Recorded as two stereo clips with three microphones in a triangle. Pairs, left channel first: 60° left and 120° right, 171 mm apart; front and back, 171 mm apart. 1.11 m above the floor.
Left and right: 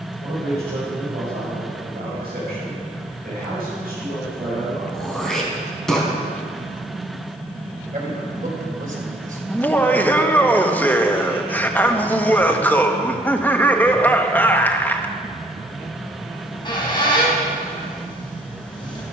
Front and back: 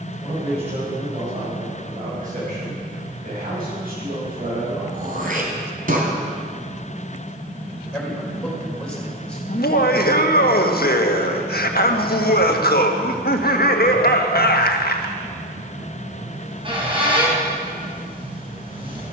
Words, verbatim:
Well, there's certainly no argument, without exception, that households feel threat of loss. Everybody, look and listen to this. Why, hello there, and welcome.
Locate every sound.
0.2 s a man speaking: 125° right, 5 m; by 4.8 s 155° right, 7.5 m
4.9 s throat clearing: 145° left, 3 m
7.9 s a man speaking: 85° right, 5 m
9.5 s laughter: 20° right, 1.3 m
16.3 s a squeak: 120° left, 4.5 m